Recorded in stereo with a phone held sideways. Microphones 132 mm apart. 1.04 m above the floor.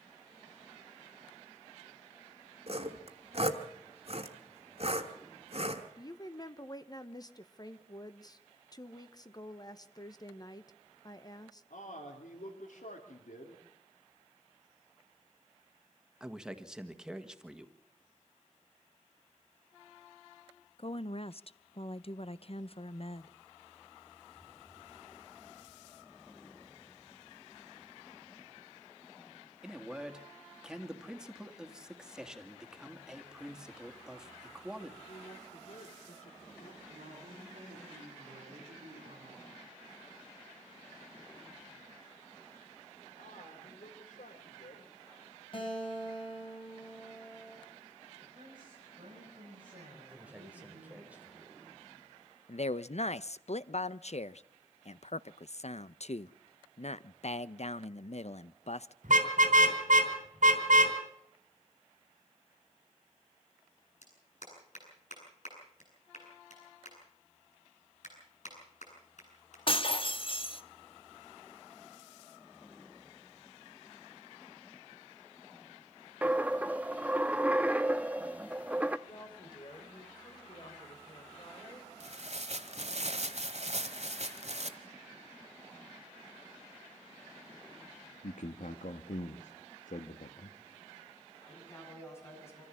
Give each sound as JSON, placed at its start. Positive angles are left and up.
{"t": 2.7, "sound": "sawing", "side_deg": -50, "distance_m": 1.5}
{"t": 6.0, "sound": "a woman speaking", "side_deg": 30, "distance_m": 1.0}
{"t": 11.7, "sound": "a man speaking", "side_deg": 80, "distance_m": 3.0}
{"t": 16.2, "sound": "a man speaking", "side_deg": -5, "distance_m": 1.4}
{"t": 20.8, "sound": "a woman speaking", "side_deg": 45, "distance_m": 0.6}
{"t": 24.4, "sound": "an explosion", "side_deg": 5, "distance_m": 9.0}
{"t": 29.6, "sound": "a man speaking", "side_deg": -5, "distance_m": 1.7}
{"t": 35.1, "sound": "a woman speaking", "side_deg": 60, "distance_m": 3.0}
{"t": 36.9, "sound": "a woman speaking", "side_deg": -55, "distance_m": 8.0}
{"t": 43.2, "sound": "a man speaking", "side_deg": 85, "distance_m": 3.5}
{"t": 45.5, "sound": "a guitar", "side_deg": 40, "distance_m": 5.5}
{"t": 48.2, "sound": "a woman speaking", "side_deg": -40, "distance_m": 7.0}
{"t": 50.1, "sound": "a man speaking", "side_deg": -10, "distance_m": 4.5}
{"t": 52.5, "sound": "a man speaking", "side_deg": 55, "distance_m": 0.5}
{"t": 59.0, "sound": "a car horn", "side_deg": -75, "distance_m": 3.5}
{"t": 64.0, "sound": "a clap", "side_deg": 65, "distance_m": 8.0}
{"t": 69.7, "sound": "breaking glass", "side_deg": 40, "distance_m": 0.9}
{"t": 76.2, "sound": "a dropped coin", "side_deg": -10, "distance_m": 0.5}
{"t": 79.1, "sound": "a woman speaking", "side_deg": 30, "distance_m": 3.5}
{"t": 82.0, "sound": "tearing paper", "side_deg": -55, "distance_m": 1.3}
{"t": 88.2, "sound": "a man speaking", "side_deg": 75, "distance_m": 1.3}
{"t": 91.5, "sound": "a man speaking", "side_deg": 20, "distance_m": 9.5}